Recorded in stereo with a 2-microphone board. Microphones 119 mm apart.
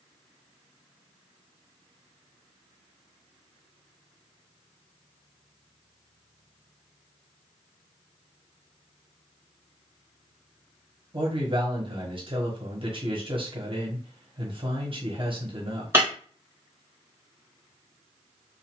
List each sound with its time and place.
11.1 s a man speaking: 50° right (ahead or behind), 1.0 m
15.9 s breaking glass: 20° right (ahead or behind), 1.3 m